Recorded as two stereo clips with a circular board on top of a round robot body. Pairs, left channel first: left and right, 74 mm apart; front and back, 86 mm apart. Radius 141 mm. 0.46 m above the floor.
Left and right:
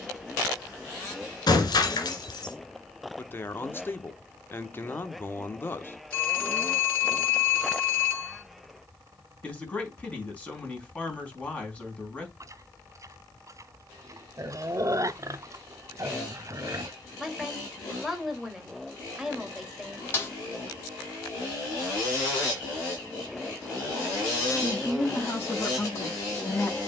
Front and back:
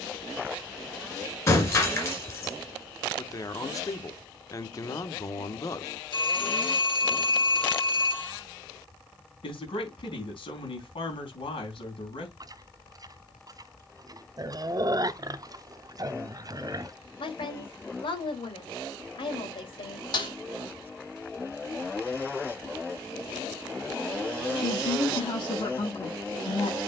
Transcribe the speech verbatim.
But they are unstable and cannot go on thus. It is a great pity that so many farmers' wives are the wretched. My friend, long live women. I am old, they say. She is in the house of her uncle, Annette.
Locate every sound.
1.5 s breaking glass: 60° left, 2.5 m
3.2 s a man speaking: 40° left, 1.5 m
6.1 s a phone ringing: 20° left, 5.5 m
9.4 s a man speaking: 20° left, 4 m
12.4 s chewing: 135° right, 0.6 m
17.2 s a woman speaking: 5° right, 2.5 m
20.1 s a snare drum: 35° left, 4.5 m
24.5 s a woman speaking: 30° left, 5.5 m